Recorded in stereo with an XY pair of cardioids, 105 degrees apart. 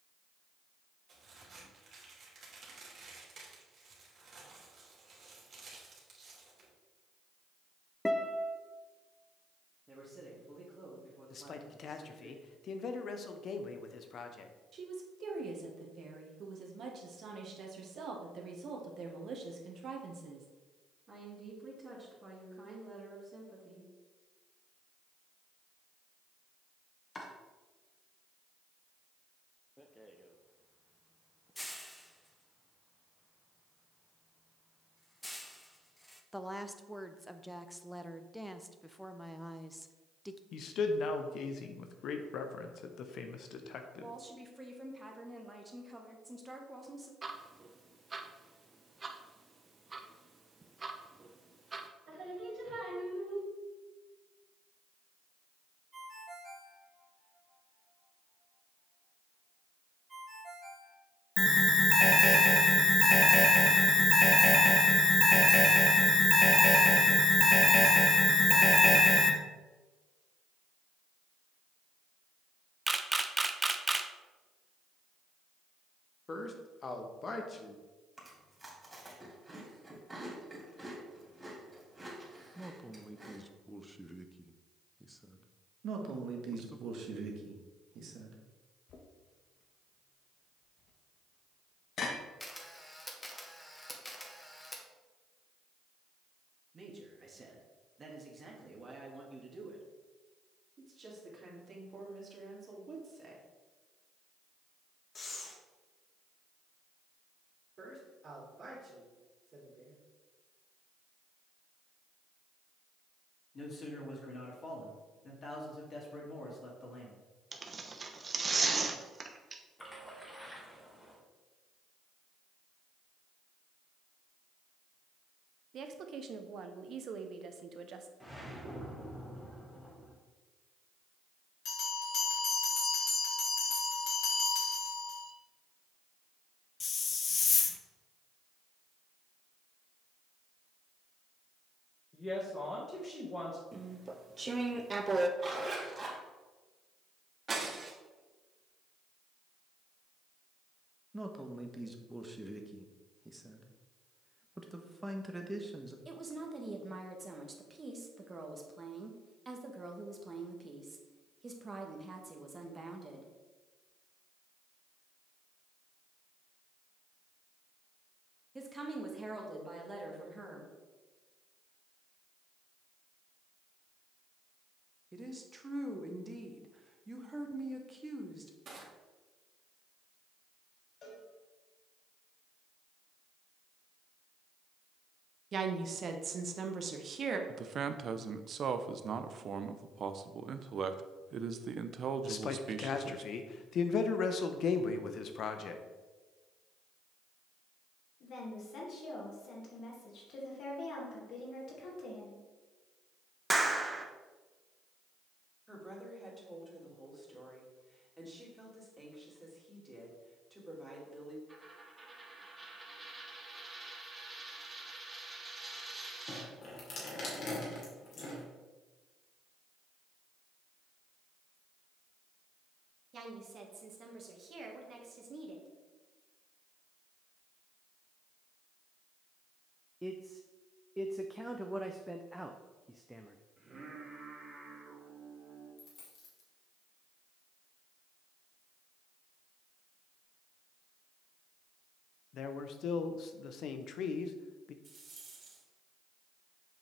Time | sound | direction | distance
1.1 | a crack | 50° right | 2.5 m
8.1 | a guitar | 10° left | 0.7 m
9.9 | a man speaking | 20° right | 2.5 m
11.3 | a man speaking | 55° left | 0.9 m
14.7 | a woman speaking | 60° right | 1.6 m
21.1 | a woman speaking | 35° right | 2.5 m
27.1 | chopping | 30° left | 1.7 m
29.8 | a rattle | 10° left | 0.7 m
36.3 | a woman speaking | straight ahead | 0.6 m
40.5 | a man speaking | 70° left | 0.8 m
44.0 | a woman speaking | 10° right | 1.5 m
47.2 | ticking | 25° right | 0.7 m
52.1 | singing | 60° right | 2.5 m
55.9 | a ringtone | 20° right | 3.5 m
61.4 | an alarm | 15° left | 1.2 m
72.9 | a camera shutter | 15° right | 0.6 m
76.3 | a man speaking | 40° left | 1.2 m
78.2 | chewing | 10° right | 3 m
82.5 | a man speaking | 5° right | 0.8 m
85.8 | a man speaking | 70° right | 1.4 m
88.9 | knocking | 65° left | 1.2 m
92.4 | a camera shutter | 15° left | 1.2 m
96.7 | a man speaking | 30° right | 2 m
100.8 | a woman speaking | 40° right | 2.5 m
105.2 | breathing | 40° left | 1.2 m
107.8 | a man speaking | 40° right | 3 m
113.5 | a man speaking | 45° left | 2.5 m
117.5 | tearing paper | 30° right | 0.9 m
119.8 | a splash | 10° left | 2 m
125.7 | a woman speaking | 60° right | 0.9 m
128.2 | a whoosh | 10° left | 2 m
131.7 | a bell | 70° left | 2.5 m
136.8 | a hiss | 40° left | 0.6 m
142.1 | a woman speaking | 25° left | 1.9 m
143.7 | chewing | 25° right | 0.7 m
145.4 | a zipper | 35° right | 3.5 m
147.5 | breaking glass | 25° right | 1.8 m
151.1 | a man speaking | 10° right | 1.1 m
156.1 | a woman speaking | 25° right | 1.4 m
168.6 | a woman speaking | 15° right | 1.8 m
175.1 | a woman speaking | 20° right | 1.3 m
178.7 | crushing | 45° right | 2 m
181.0 | a cowbell | 55° left | 3 m
185.5 | a woman speaking | 45° right | 0.9 m
187.5 | a man speaking | 50° right | 0.6 m
192.2 | a man speaking | 60° left | 0.8 m
198.2 | a woman speaking | 65° left | 2.5 m
203.5 | a clap | 15° right | 0.9 m
205.7 | a woman speaking | 5° right | 2.5 m
211.5 | a dropped coin | 15° right | 2.5 m
216.3 | dripping | 65° left | 2.5 m
223.1 | a woman speaking | 50° right | 1.8 m
230.0 | a man speaking | 5° right | 0.6 m
233.6 | singing | 35° right | 2.5 m
235.8 | a dropped coin | 70° left | 2.5 m
242.3 | a man speaking | 70° left | 0.7 m
244.8 | a rattle | 50° right | 2.5 m